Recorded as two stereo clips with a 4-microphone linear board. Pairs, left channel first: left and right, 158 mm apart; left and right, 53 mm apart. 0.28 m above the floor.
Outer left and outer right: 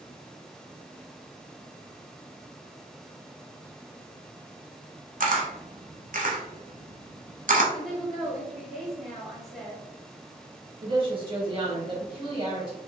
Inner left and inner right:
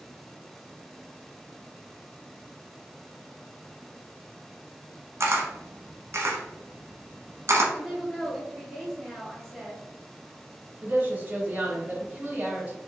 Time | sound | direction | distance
5.2 | a camera shutter | 60° right (ahead or behind) | 0.8 m
7.7 | a woman speaking | centre (ahead or behind) | 1.5 m
10.8 | a woman speaking | 30° right (ahead or behind) | 1.3 m